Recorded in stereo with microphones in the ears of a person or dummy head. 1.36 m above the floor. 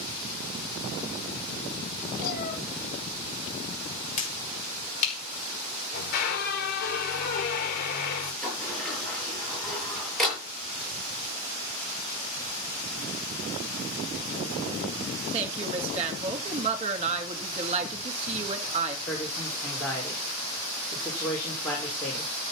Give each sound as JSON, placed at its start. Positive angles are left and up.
{"t": 2.2, "sound": "a cat meowing", "side_deg": 55, "distance_m": 3.5}
{"t": 4.2, "sound": "a finger snap", "side_deg": 40, "distance_m": 5.0}
{"t": 5.9, "sound": "a squeak", "side_deg": 55, "distance_m": 3.0}
{"t": 8.4, "sound": "a sliding door", "side_deg": 0, "distance_m": 8.5}
{"t": 15.3, "sound": "a woman speaking", "side_deg": -30, "distance_m": 3.0}
{"t": 19.1, "sound": "a man speaking", "side_deg": 0, "distance_m": 5.5}